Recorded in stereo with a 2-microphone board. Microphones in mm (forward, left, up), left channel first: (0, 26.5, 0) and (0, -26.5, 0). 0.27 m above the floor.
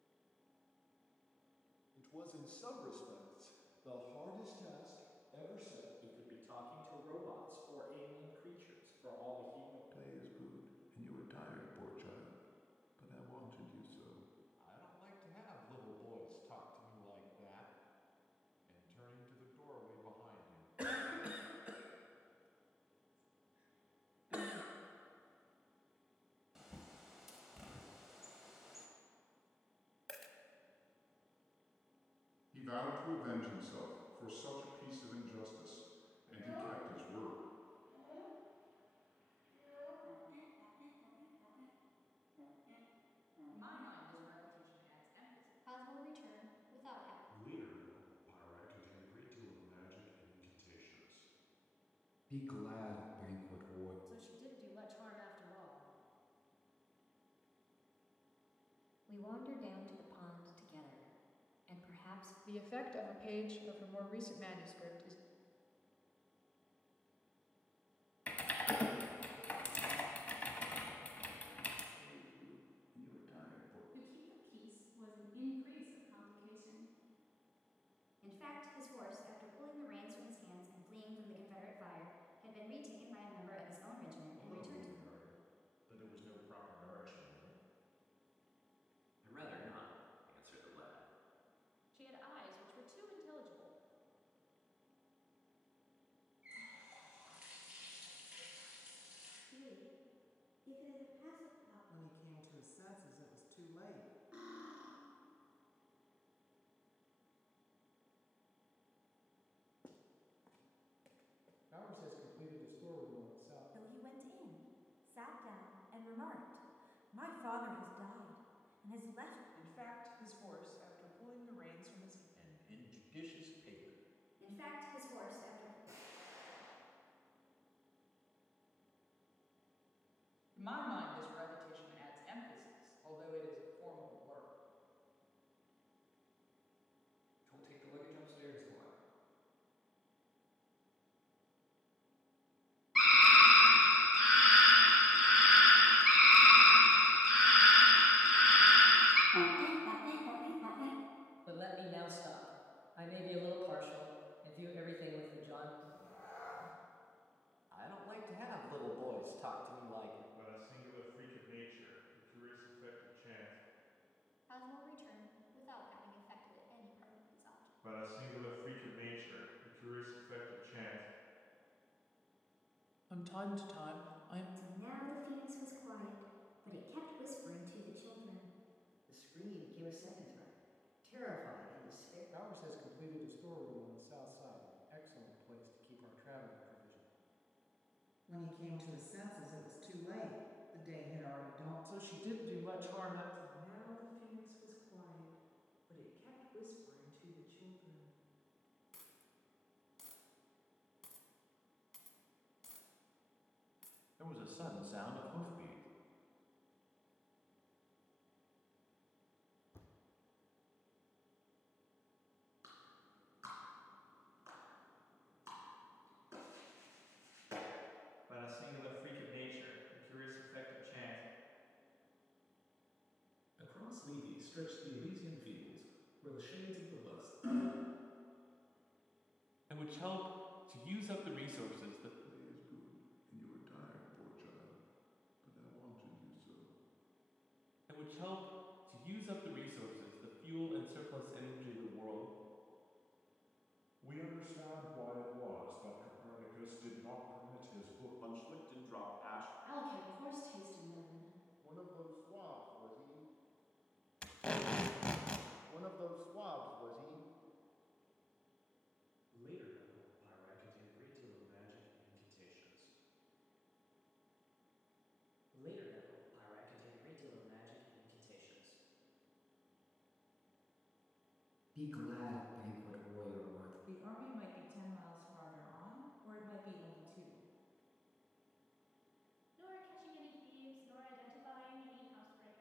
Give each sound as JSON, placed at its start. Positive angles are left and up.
{"t": 1.9, "sound": "a man speaking", "side_deg": 30, "distance_m": 1.2}
{"t": 6.0, "sound": "a man speaking", "side_deg": -40, "distance_m": 2.5}
{"t": 9.9, "sound": "a man speaking", "side_deg": 30, "distance_m": 1.5}
{"t": 14.6, "sound": "a man speaking", "side_deg": 15, "distance_m": 1.7}
{"t": 20.8, "sound": "a cough", "side_deg": -25, "distance_m": 1.5}
{"t": 26.6, "sound": "a bird", "side_deg": -5, "distance_m": 1.2}
{"t": 30.1, "sound": "a dropped coin", "side_deg": 0, "distance_m": 0.7}
{"t": 32.5, "sound": "a man speaking", "side_deg": -20, "distance_m": 3.5}
{"t": 36.3, "sound": "a child speaking", "side_deg": -15, "distance_m": 4.0}
{"t": 40.0, "sound": "a squeak", "side_deg": -45, "distance_m": 3.0}
{"t": 43.5, "sound": "a woman speaking", "side_deg": -65, "distance_m": 3.0}
{"t": 45.7, "sound": "a woman speaking", "side_deg": -10, "distance_m": 2.5}
{"t": 47.3, "sound": "a man speaking", "side_deg": 30, "distance_m": 3.0}
{"t": 52.3, "sound": "a man speaking", "side_deg": 20, "distance_m": 1.6}
{"t": 54.1, "sound": "a woman speaking", "side_deg": -5, "distance_m": 1.9}
{"t": 59.1, "sound": "a woman speaking", "side_deg": 20, "distance_m": 1.3}
{"t": 62.5, "sound": "a woman speaking", "side_deg": 15, "distance_m": 0.9}
{"t": 68.3, "sound": "typing on a keyboard", "side_deg": 25, "distance_m": 0.9}
{"t": 72.0, "sound": "a man speaking", "side_deg": 10, "distance_m": 1.6}
{"t": 73.9, "sound": "a woman speaking", "side_deg": -50, "distance_m": 1.9}
{"t": 78.2, "sound": "a woman speaking", "side_deg": -15, "distance_m": 2.5}
{"t": 84.4, "sound": "a man speaking", "side_deg": 0, "distance_m": 1.7}
{"t": 89.2, "sound": "a man speaking", "side_deg": -35, "distance_m": 3.0}
{"t": 91.9, "sound": "a woman speaking", "side_deg": -10, "distance_m": 1.0}
{"t": 96.4, "sound": "a running tap", "side_deg": -20, "distance_m": 3.5}
{"t": 99.5, "sound": "a woman speaking", "side_deg": -35, "distance_m": 3.0}
{"t": 101.9, "sound": "a woman speaking", "side_deg": 50, "distance_m": 2.0}
{"t": 104.3, "sound": "cutlery clinking", "side_deg": -20, "distance_m": 2.5}
{"t": 109.8, "sound": "footsteps", "side_deg": 25, "distance_m": 1.2}
{"t": 111.7, "sound": "a man speaking", "side_deg": -45, "distance_m": 1.5}
{"t": 113.7, "sound": "a woman speaking", "side_deg": -40, "distance_m": 1.4}
{"t": 119.5, "sound": "a woman speaking", "side_deg": 15, "distance_m": 1.6}
{"t": 122.3, "sound": "a man speaking", "side_deg": -15, "distance_m": 1.7}
{"t": 124.4, "sound": "a woman speaking", "side_deg": -40, "distance_m": 3.5}
{"t": 125.9, "sound": "an explosion", "side_deg": -75, "distance_m": 2.0}
{"t": 130.6, "sound": "a woman speaking", "side_deg": -10, "distance_m": 1.7}
{"t": 137.5, "sound": "a man speaking", "side_deg": 20, "distance_m": 1.9}
{"t": 142.9, "sound": "a scream", "side_deg": 0, "distance_m": 3.0}
{"t": 149.3, "sound": "a squeak", "side_deg": -15, "distance_m": 2.0}
{"t": 151.5, "sound": "a man speaking", "side_deg": -45, "distance_m": 1.9}
{"t": 155.8, "sound": "a cat meowing", "side_deg": 25, "distance_m": 2.0}
{"t": 157.7, "sound": "a man speaking", "side_deg": -45, "distance_m": 1.6}
{"t": 160.3, "sound": "a man speaking", "side_deg": -45, "distance_m": 2.5}
{"t": 164.5, "sound": "a woman speaking", "side_deg": 30, "distance_m": 1.5}
{"t": 167.8, "sound": "a man speaking", "side_deg": -55, "distance_m": 2.5}
{"t": 173.1, "sound": "a woman speaking", "side_deg": 5, "distance_m": 1.3}
{"t": 174.6, "sound": "a woman speaking", "side_deg": -55, "distance_m": 2.5}
{"t": 179.1, "sound": "a man speaking", "side_deg": -25, "distance_m": 3.0}
{"t": 182.3, "sound": "a man speaking", "side_deg": -45, "distance_m": 1.5}
{"t": 188.3, "sound": "a woman speaking", "side_deg": -15, "distance_m": 4.0}
{"t": 191.8, "sound": "a woman speaking", "side_deg": -45, "distance_m": 1.7}
{"t": 193.3, "sound": "a woman speaking", "side_deg": 20, "distance_m": 3.0}
{"t": 198.9, "sound": "a dropped coin", "side_deg": 5, "distance_m": 1.2}
{"t": 204.2, "sound": "a man speaking", "side_deg": -25, "distance_m": 1.4}
{"t": 209.7, "sound": "a thud", "side_deg": 45, "distance_m": 1.3}
{"t": 212.6, "sound": "a clap", "side_deg": -60, "distance_m": 2.5}
{"t": 218.3, "sound": "a man speaking", "side_deg": -65, "distance_m": 3.0}
{"t": 223.6, "sound": "a man speaking", "side_deg": -20, "distance_m": 4.0}
{"t": 227.4, "sound": "hammering", "side_deg": -40, "distance_m": 3.0}
{"t": 229.7, "sound": "a man speaking", "side_deg": -25, "distance_m": 1.1}
{"t": 232.2, "sound": "a man speaking", "side_deg": 15, "distance_m": 2.5}
{"t": 237.9, "sound": "a man speaking", "side_deg": -35, "distance_m": 1.1}
{"t": 244.0, "sound": "a man speaking", "side_deg": -30, "distance_m": 1.5}
{"t": 248.2, "sound": "a man speaking", "side_deg": 20, "distance_m": 2.0}
{"t": 249.7, "sound": "a woman speaking", "side_deg": -45, "distance_m": 3.5}
{"t": 251.6, "sound": "a man speaking", "side_deg": -25, "distance_m": 1.1}
{"t": 254.2, "sound": "tape being pulled", "side_deg": 20, "distance_m": 0.6}
{"t": 255.7, "sound": "a man speaking", "side_deg": -20, "distance_m": 0.9}
{"t": 259.3, "sound": "a man speaking", "side_deg": -55, "distance_m": 4.0}
{"t": 265.5, "sound": "a man speaking", "side_deg": -55, "distance_m": 3.5}
{"t": 271.8, "sound": "a man speaking", "side_deg": -20, "distance_m": 3.5}
{"t": 273.9, "sound": "a woman speaking", "side_deg": -30, "distance_m": 3.0}
{"t": 279.6, "sound": "a woman speaking", "side_deg": -25, "distance_m": 3.0}